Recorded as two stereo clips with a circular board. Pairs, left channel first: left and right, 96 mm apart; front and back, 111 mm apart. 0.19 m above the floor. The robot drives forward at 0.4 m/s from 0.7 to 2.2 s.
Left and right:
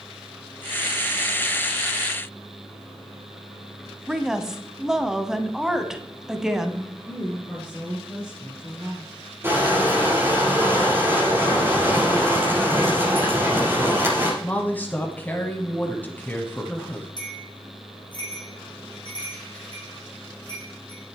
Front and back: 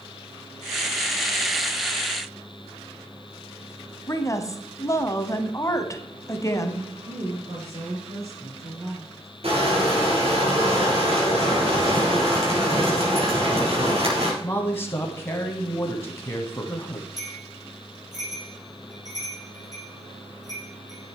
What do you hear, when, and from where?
4.1 s a woman speaking: 10° right, 1.2 m
7.1 s a woman speaking: 165° left, 3.5 m
9.4 s crushing: 155° right, 5 m
14.4 s a woman speaking: 40° left, 1.3 m
17.2 s a bell: 125° left, 5 m